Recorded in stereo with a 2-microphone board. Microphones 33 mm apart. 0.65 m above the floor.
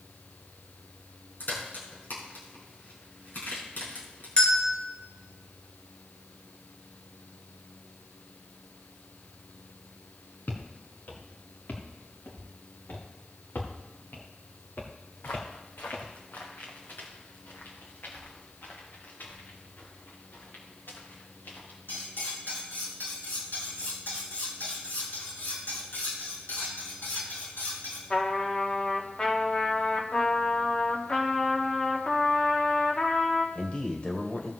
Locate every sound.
1.4 s a crack: 85° left, 5 m
4.4 s a bell: 35° left (ahead or behind), 2.5 m
10.5 s footsteps: 60° left (ahead or behind), 4 m
15.2 s footsteps: 75° left (ahead or behind), 2.5 m; by 21.8 s 85° left, 5.5 m
21.9 s cutlery clinking: 80° left, 4.5 m
28.1 s a trumpet: 25° left (ahead or behind), 1.4 m
33.5 s a man speaking: 35° left (ahead or behind), 2.5 m